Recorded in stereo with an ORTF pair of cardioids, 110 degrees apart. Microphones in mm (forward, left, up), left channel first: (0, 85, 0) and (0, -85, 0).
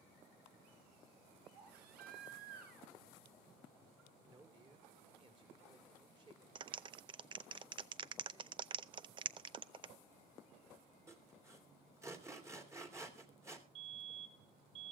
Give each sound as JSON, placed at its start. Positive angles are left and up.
{"t": 1.5, "sound": "a baby crying", "azimuth_deg": -65, "distance_m": 8.5}
{"t": 4.1, "sound": "a man speaking", "azimuth_deg": -30, "distance_m": 3.5}
{"t": 6.5, "sound": "a clap", "azimuth_deg": -30, "distance_m": 0.6}
{"t": 11.1, "sound": "sawing", "azimuth_deg": -15, "distance_m": 2.5}
{"t": 13.8, "sound": "a fire alarm", "azimuth_deg": -30, "distance_m": 3.5}